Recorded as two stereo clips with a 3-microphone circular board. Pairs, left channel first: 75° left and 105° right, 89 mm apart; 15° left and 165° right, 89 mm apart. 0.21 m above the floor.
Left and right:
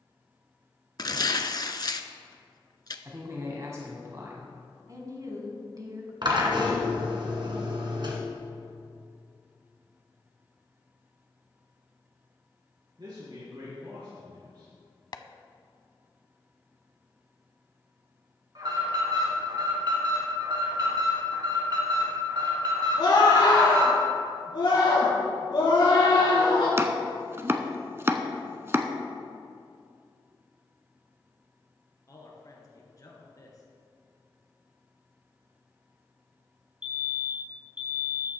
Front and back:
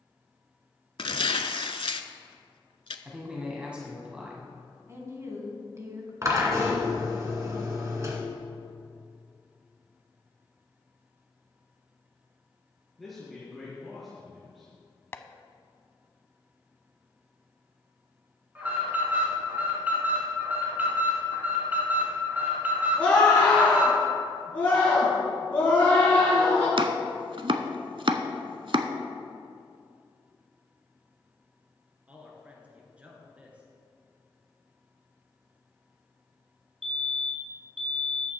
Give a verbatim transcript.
I think we may ask you to apply. And you, dear audience. This will be a great Boston news. All our friends gave a jump at this.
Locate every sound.
1.0 s tearing paper: 30° left, 0.6 m
3.0 s a man speaking: 95° right, 1.2 m
4.9 s a woman speaking: 125° right, 2.0 m
6.2 s a drill: 120° right, 1.7 m
13.0 s a man speaking: 75° right, 3 m
15.1 s tapping: 70° left, 0.5 m
18.6 s an alarm: 100° right, 3 m
23.0 s a scream: 85° left, 2.5 m
26.8 s chopping: 165° right, 0.6 m
32.1 s a man speaking: 120° left, 2.5 m
36.8 s a fire alarm: 60° right, 2 m